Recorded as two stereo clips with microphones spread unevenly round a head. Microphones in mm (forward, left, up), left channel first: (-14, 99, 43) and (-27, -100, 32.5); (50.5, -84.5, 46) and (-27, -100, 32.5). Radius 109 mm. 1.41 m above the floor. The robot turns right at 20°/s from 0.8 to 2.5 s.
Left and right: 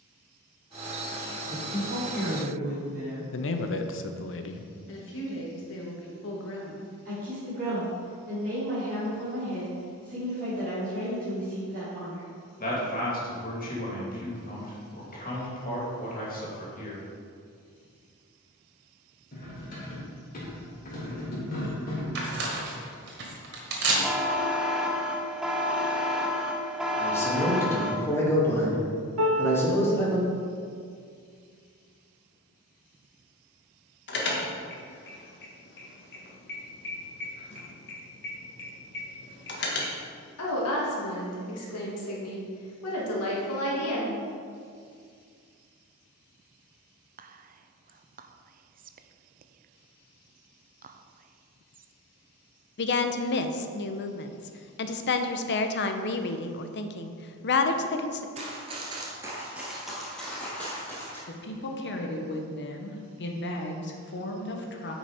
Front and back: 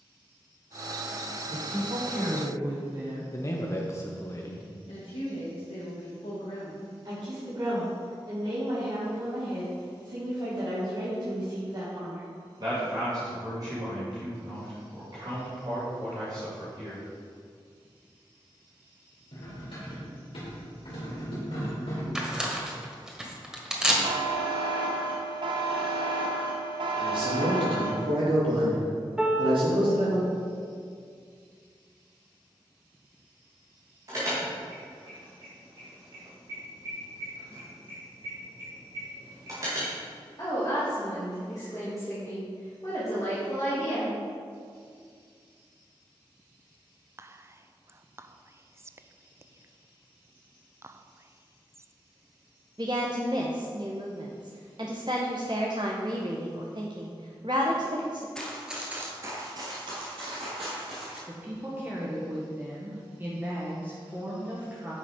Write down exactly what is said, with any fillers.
If people hear it would the the name of it, said the lady. In a few days they will be full grown. I kissed the ground, and laying my hand upon my head, signified that I was ready to receive that honor. That fast virtue I do not, or count part what I suffer here. There's some work to do before I go blind, and I suppose that I must. Oh, Osmond, exclaimed Signy, what a delightful idea! Always be with you. Always. Began to miss new movements, and to spend her spare time rereading or thinking, rather to the cons- The people carried it with them in bags formed of trout.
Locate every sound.
1.5 s a woman speaking: 155° right, 3.5 m; by 3.2 s 135° right, 3.5 m
3.3 s a man speaking: 75° left, 0.7 m
4.9 s a woman speaking: 50° left, 1.9 m
7.0 s a woman speaking: 140° right, 3.5 m
12.6 s a man speaking: 135° left, 2.5 m
19.3 s cutlery clinking: 35° left, 2.5 m
22.1 s tearing paper: 80° right, 1.5 m
24.0 s a buzzer: 175° left, 0.8 m
27.0 s a man speaking: 165° left, 2 m
29.2 s a piano: 85° right, 1.3 m
34.1 s an alarm: 120° left, 1.6 m
40.4 s a woman speaking: 80° left, 1.9 m
47.2 s whispering: 125° right, 0.6 m
52.8 s a woman speaking: 120° left, 0.6 m
58.4 s running footsteps: 50° right, 1.6 m; by 61.2 s 165° left, 3.5 m
61.3 s a woman speaking: 120° left, 1.2 m